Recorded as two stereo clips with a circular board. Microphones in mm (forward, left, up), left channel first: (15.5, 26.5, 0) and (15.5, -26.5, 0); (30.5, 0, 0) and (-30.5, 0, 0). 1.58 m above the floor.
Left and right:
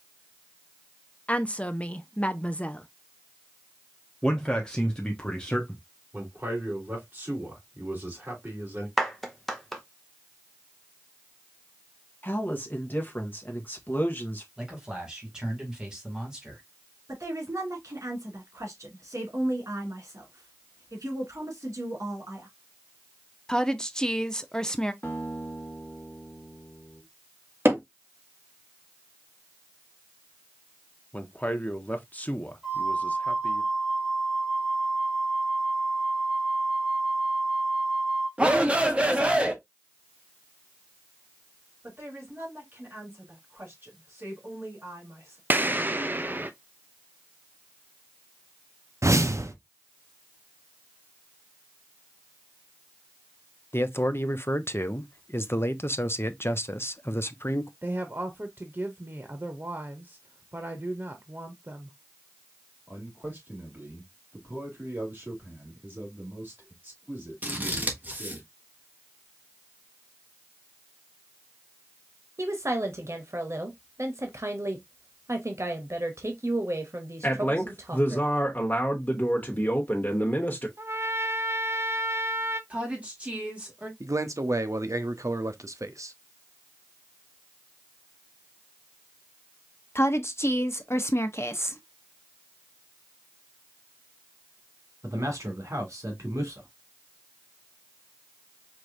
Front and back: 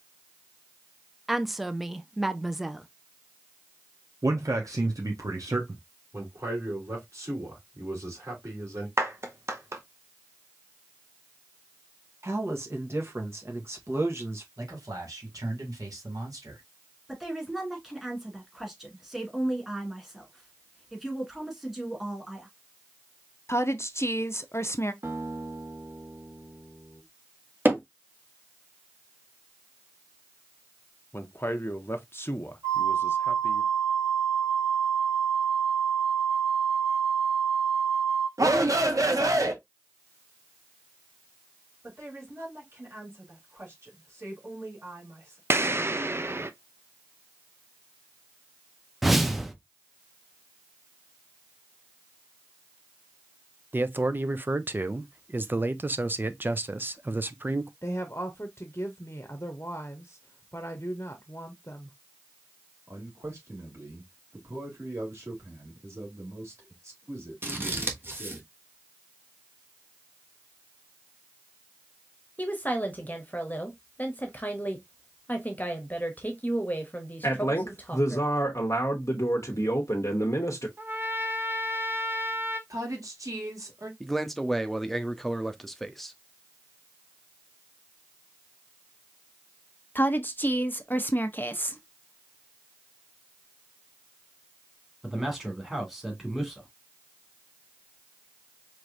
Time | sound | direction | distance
1.3 | a woman speaking | 95° left | 0.5 m
4.2 | a man speaking | 165° left | 0.9 m
6.1 | a man speaking | 140° right | 3 m
9.0 | a clap | 175° left | 1.0 m
12.2 | a man speaking | 140° left | 1.3 m
14.6 | a man speaking | 165° right | 2.5 m
17.1 | a woman speaking | 95° right | 2.5 m
23.5 | a woman speaking | 15° left | 0.6 m
25.0 | a guitar | 145° left | 1.8 m
27.6 | hammering | 125° right | 2.0 m
31.1 | a man speaking | 40° left | 0.7 m
32.6 | a flute | 170° right | 2 m
38.4 | a shout | 155° right | 1.1 m
41.8 | a woman speaking | 135° right | 3 m
45.5 | an explosion | 135° right | 0.5 m
49.0 | a whoosh | 90° right | 0.6 m
53.7 | a man speaking | 125° left | 0.6 m
57.8 | a woman speaking | 45° right | 0.7 m
62.9 | a man speaking | 140° right | 3 m
67.4 | scissors | 135° right | 1.2 m
72.4 | a woman speaking | 60° right | 0.8 m
77.2 | a man speaking | 30° left | 0.9 m
80.8 | a trumpet | 125° right | 0.7 m
82.7 | a woman speaking | 155° right | 2 m
84.0 | a man speaking | 85° right | 0.7 m
90.0 | a woman speaking | 55° left | 0.7 m
95.0 | a man speaking | 95° right | 2 m